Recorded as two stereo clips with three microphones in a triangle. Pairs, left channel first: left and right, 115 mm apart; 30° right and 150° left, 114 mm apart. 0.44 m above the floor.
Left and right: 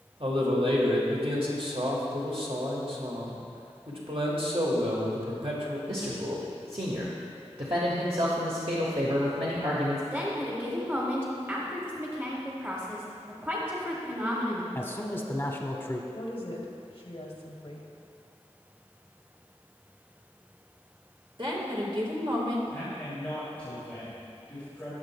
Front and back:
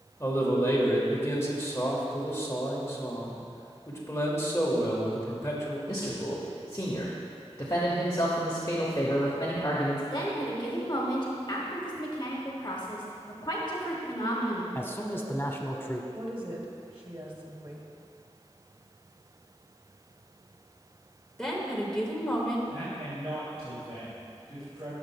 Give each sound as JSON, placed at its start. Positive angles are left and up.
{"t": 0.2, "sound": "a man speaking", "azimuth_deg": -90, "distance_m": 1.6}
{"t": 5.9, "sound": "a man speaking", "azimuth_deg": -80, "distance_m": 1.2}
{"t": 10.1, "sound": "a woman speaking", "azimuth_deg": -30, "distance_m": 1.2}
{"t": 14.8, "sound": "a man speaking", "azimuth_deg": 30, "distance_m": 0.9}
{"t": 16.1, "sound": "a woman speaking", "azimuth_deg": 120, "distance_m": 1.9}
{"t": 21.4, "sound": "a woman speaking", "azimuth_deg": -115, "distance_m": 1.7}
{"t": 22.7, "sound": "a man speaking", "azimuth_deg": 165, "distance_m": 2.5}